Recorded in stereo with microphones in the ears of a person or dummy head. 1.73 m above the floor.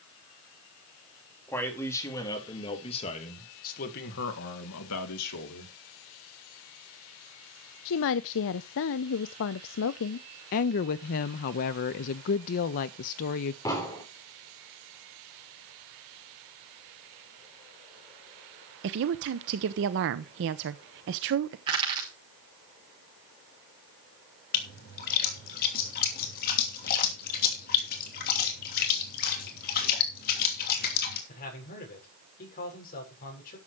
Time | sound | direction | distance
1.5 | a man speaking | 10° left (ahead or behind) | 4 m
7.8 | a woman speaking | 65° left (ahead or behind) | 0.5 m
10.5 | a woman speaking | 40° left (ahead or behind) | 0.6 m
13.7 | an explosion | 20° left (ahead or behind) | 5 m
18.8 | a woman speaking | 50° right (ahead or behind) | 0.8 m
21.7 | crushing | 25° right (ahead or behind) | 5.5 m
24.5 | a splash | 50° left (ahead or behind) | 3 m
31.3 | a man speaking | 45° left (ahead or behind) | 6.5 m